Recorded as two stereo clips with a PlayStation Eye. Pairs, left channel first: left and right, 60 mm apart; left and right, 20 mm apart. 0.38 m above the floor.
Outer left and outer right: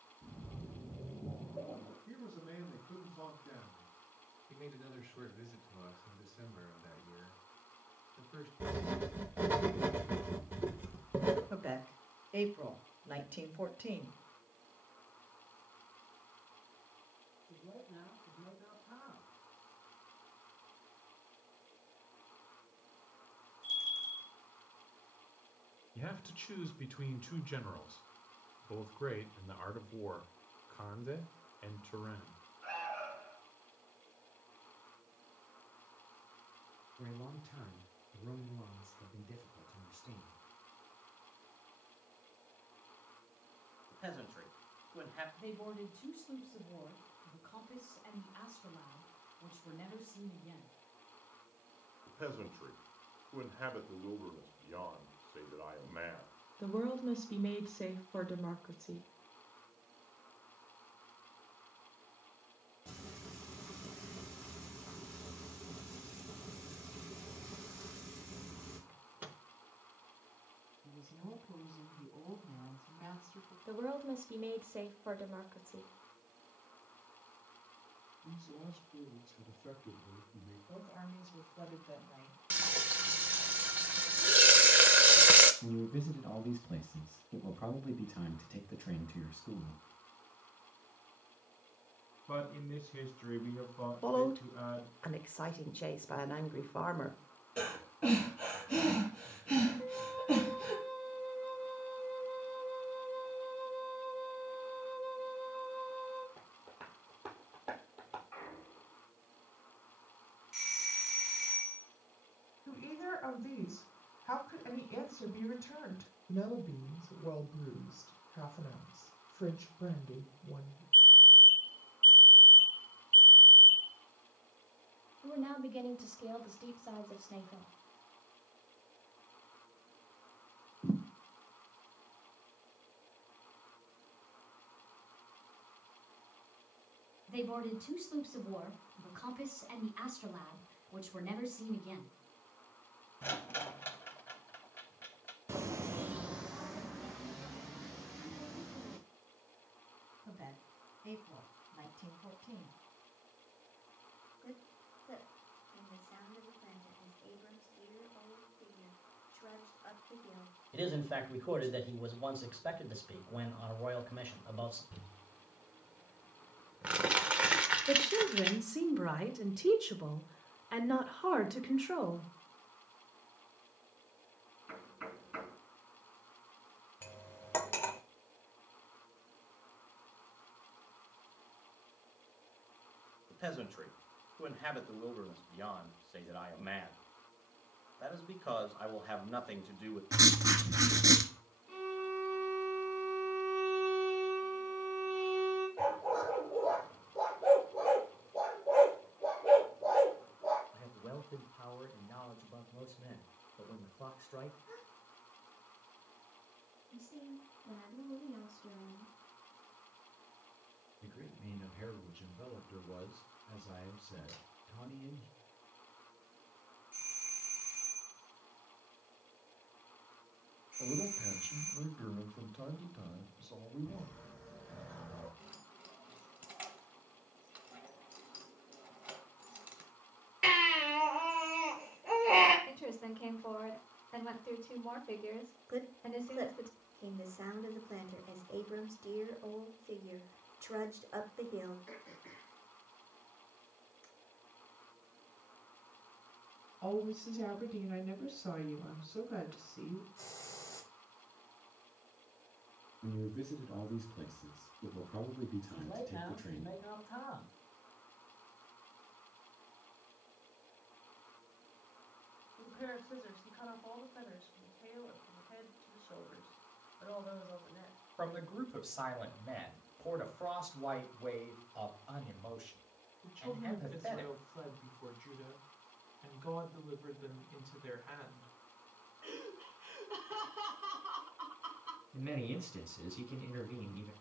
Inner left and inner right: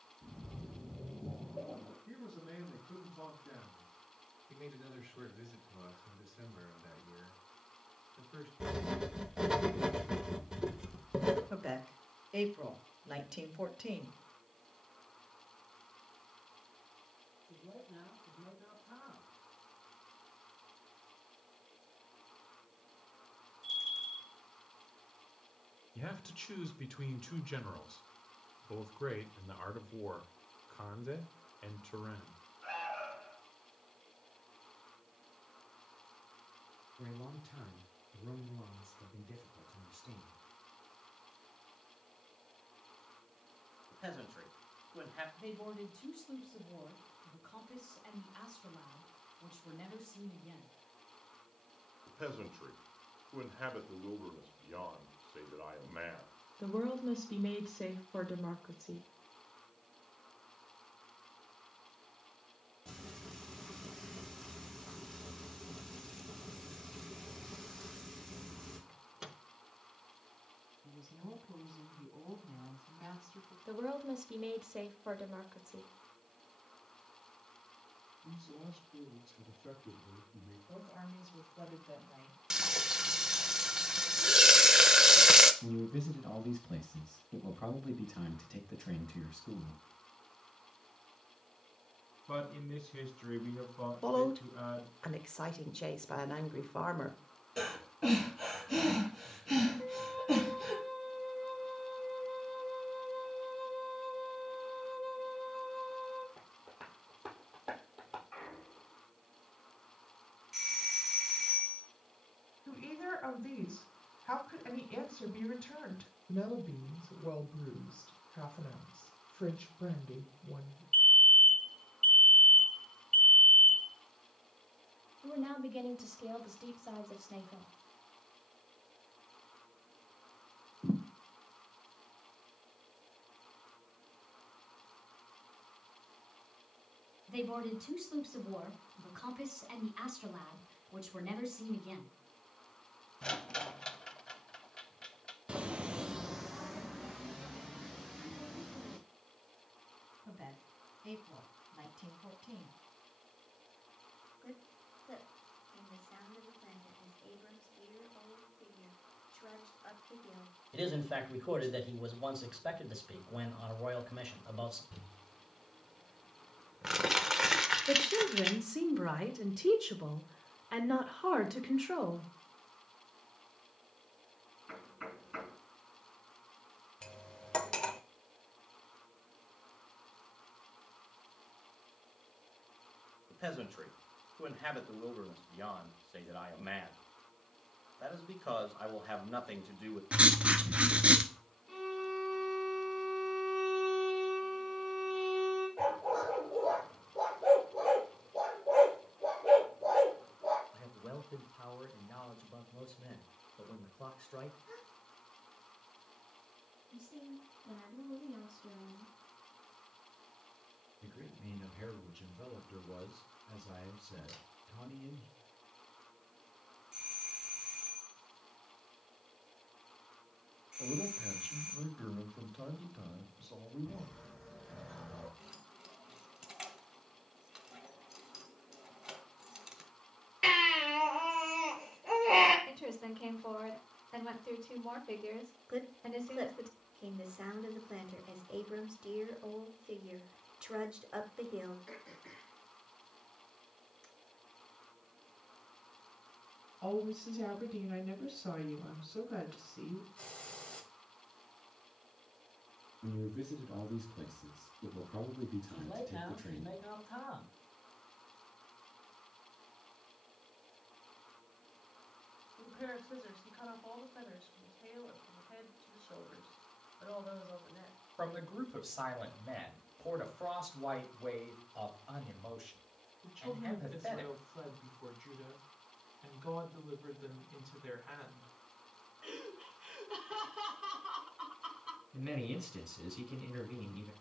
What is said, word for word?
Here was a man they couldn't talk down. He made another short visit to us in December of that year. The first Quebec, April nineteen fourteen. It's late now. It's late now, Tom. You have to choose between two generals, both great in the art of war, Conde and Turenne. For a long time, the Roman laws had been difficult to understand. The peasantry, who had ha- They boarded two sloops of war, the Compass and the Astrolabe, which were never seen again. The peasantry, who inhabit the wilderness beyond, say that I am mad. The world must be made safe for democracy. He was now opposing the old man's masterful... The world must be made safe for democracy. These last words had affected her who made... Both armies were flooded that night. When you have visited all these places, it will probably be time to take the train to your school. But in this history we have thought Followed to add... an exciting chase by an angry farmer. To either of these, how could any answer be returned? Vanilla beans, well bruised, half an ounce. French brandy, one. We were now beginning to scale the steep sides of Snaefell. They boarded two sloops of war, the Compass and the Astrolabe, which were never seen again. Quebec, April nineteen fourteen. Clip, clip came the sound of the thunder as Abram's dear-old figure trudged up the hill. It is in fact recorded that he was once expected to speak when on a royal commission about... The children seem bright and teachable and not hard to control. The peasantry, who inhabit the wilderness beyond, say that I am mad. That is because I will have nothing to do with... I have wealth and power and knowledge above most men, but when the clock strikes... You see, whenever Williams Durand... The great mane of hair which enveloped her was, as I have said, tawny and... A little passion for a girl from time to time is all we want. Interest then came forward and went through two more figures. Clip, and as soon clip, as the... T- came the sound of the planter as Abram's dear old figure trudged up the hill. Oh, Missus Aberdeen, I never saw you. I'm so glad to see you. When you have visited all these places, it will probably be time to take now. the train. It's late now, Tom. With a pair of scissors, he cut off all the feathers from the tail and from the head to the shoulders, and all those on the neck. From the group of silent men poured a frost-white wave of unemotion. The children and of Israel fled before Judah, and God delivered them into their hand. In many instances, he can intervene even...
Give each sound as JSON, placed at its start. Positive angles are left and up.
{"t": 0.2, "sound": "a splash", "side_deg": 0, "distance_m": 3.5}
{"t": 2.1, "sound": "a man speaking", "side_deg": 10, "distance_m": 4.0}
{"t": 4.5, "sound": "a man speaking", "side_deg": -5, "distance_m": 4.5}
{"t": 8.6, "sound": "writing", "side_deg": -30, "distance_m": 1.0}
{"t": 11.5, "sound": "a woman speaking", "side_deg": -30, "distance_m": 1.2}
{"t": 17.4, "sound": "a man speaking", "side_deg": -10, "distance_m": 4.5}
{"t": 23.6, "sound": "a bell", "side_deg": -5, "distance_m": 7.0}
{"t": 25.9, "sound": "a man speaking", "side_deg": 25, "distance_m": 1.0}
{"t": 32.6, "sound": "an alarm", "side_deg": 15, "distance_m": 5.5}
{"t": 37.0, "sound": "a man speaking", "side_deg": 0, "distance_m": 5.5}
{"t": 43.9, "sound": "a man speaking", "side_deg": -15, "distance_m": 1.8}
{"t": 45.4, "sound": "a woman speaking", "side_deg": 30, "distance_m": 2.5}
{"t": 52.1, "sound": "a man speaking", "side_deg": -35, "distance_m": 1.2}
{"t": 56.6, "sound": "a woman speaking", "side_deg": 10, "distance_m": 1.4}
{"t": 62.9, "sound": "frying", "side_deg": 20, "distance_m": 3.5}
{"t": 68.9, "sound": "a microwave", "side_deg": -25, "distance_m": 0.9}
{"t": 70.8, "sound": "a woman speaking", "side_deg": -20, "distance_m": 3.5}
{"t": 73.7, "sound": "a woman speaking", "side_deg": -35, "distance_m": 1.2}
{"t": 78.2, "sound": "a man speaking", "side_deg": 10, "distance_m": 4.0}
{"t": 80.7, "sound": "a woman speaking", "side_deg": 5, "distance_m": 6.0}
{"t": 82.5, "sound": "frying", "side_deg": -25, "distance_m": 0.7}
{"t": 85.6, "sound": "a man speaking", "side_deg": 25, "distance_m": 2.0}
{"t": 92.3, "sound": "a man speaking", "side_deg": 30, "distance_m": 3.5}
{"t": 94.0, "sound": "a woman speaking", "side_deg": 25, "distance_m": 0.9}
{"t": 97.6, "sound": "breathing", "side_deg": 15, "distance_m": 5.5}
{"t": 99.8, "sound": "a flute", "side_deg": 10, "distance_m": 2.0}
{"t": 106.4, "sound": "tapping", "side_deg": -10, "distance_m": 3.0}
{"t": 108.3, "sound": "a clunk", "side_deg": 35, "distance_m": 2.0}
{"t": 110.5, "sound": "a doorbell", "side_deg": -10, "distance_m": 1.3}
{"t": 112.7, "sound": "a woman speaking", "side_deg": 45, "distance_m": 2.5}
{"t": 116.3, "sound": "a woman speaking", "side_deg": 50, "distance_m": 1.5}
{"t": 120.9, "sound": "a fire alarm", "side_deg": 25, "distance_m": 3.5}
{"t": 125.2, "sound": "a woman speaking", "side_deg": -20, "distance_m": 2.0}
{"t": 130.8, "sound": "a thud", "side_deg": 10, "distance_m": 1.4}
{"t": 137.3, "sound": "a woman speaking", "side_deg": -20, "distance_m": 3.0}
{"t": 143.2, "sound": "a rattle", "side_deg": 40, "distance_m": 0.7}
{"t": 145.5, "sound": "footsteps", "side_deg": -45, "distance_m": 0.6}
{"t": 150.2, "sound": "a woman speaking", "side_deg": -30, "distance_m": 2.5}
{"t": 154.4, "sound": "a woman speaking", "side_deg": 35, "distance_m": 2.5}
{"t": 160.7, "sound": "a man speaking", "side_deg": -30, "distance_m": 1.9}
{"t": 164.9, "sound": "crumpling", "side_deg": -20, "distance_m": 0.7}
{"t": 167.9, "sound": "a woman speaking", "side_deg": -10, "distance_m": 1.0}
{"t": 174.7, "sound": "knocking", "side_deg": -15, "distance_m": 4.5}
{"t": 177.0, "sound": "cutlery clinking", "side_deg": 35, "distance_m": 0.7}
{"t": 183.3, "sound": "a man speaking", "side_deg": -5, "distance_m": 1.6}
{"t": 190.1, "sound": "writing", "side_deg": -60, "distance_m": 0.9}
{"t": 191.7, "sound": "a violin", "side_deg": 5, "distance_m": 6.5}
{"t": 195.8, "sound": "a dog barking", "side_deg": 5, "distance_m": 6.0}
{"t": 200.7, "sound": "a man speaking", "side_deg": 35, "distance_m": 1.6}
{"t": 204.7, "sound": "a gasp", "side_deg": 35, "distance_m": 2.5}
{"t": 206.9, "sound": "a woman speaking", "side_deg": -15, "distance_m": 3.5}
{"t": 211.0, "sound": "a man speaking", "side_deg": -10, "distance_m": 7.0}
{"t": 214.3, "sound": "a camera shutter", "side_deg": 25, "distance_m": 3.5}
{"t": 216.9, "sound": "a doorbell", "side_deg": -25, "distance_m": 2.5}
{"t": 220.8, "sound": "a man speaking", "side_deg": -10, "distance_m": 1.7}
{"t": 223.8, "sound": "a whoosh", "side_deg": 20, "distance_m": 4.0}
{"t": 225.4, "sound": "keys jangling", "side_deg": -25, "distance_m": 1.9}
{"t": 230.4, "sound": "a baby crying", "side_deg": -5, "distance_m": 7.0}
{"t": 232.7, "sound": "a woman speaking", "side_deg": 30, "distance_m": 1.7}
{"t": 235.7, "sound": "a woman speaking", "side_deg": -45, "distance_m": 1.4}
{"t": 241.9, "sound": "throat clearing", "side_deg": 30, "distance_m": 2.5}
{"t": 246.8, "sound": "a woman speaking", "side_deg": -10, "distance_m": 4.5}
{"t": 250.2, "sound": "a hiss", "side_deg": 60, "distance_m": 1.4}
{"t": 253.0, "sound": "a man speaking", "side_deg": 5, "distance_m": 4.0}
{"t": 255.7, "sound": "a man speaking", "side_deg": 40, "distance_m": 3.0}
{"t": 262.6, "sound": "a woman speaking", "side_deg": 30, "distance_m": 2.5}
{"t": 268.2, "sound": "a man speaking", "side_deg": -10, "distance_m": 2.5}
{"t": 273.2, "sound": "a woman speaking", "side_deg": -10, "distance_m": 3.0}
{"t": 279.2, "sound": "laughter", "side_deg": -45, "distance_m": 1.3}
{"t": 282.1, "sound": "a man speaking", "side_deg": -15, "distance_m": 3.5}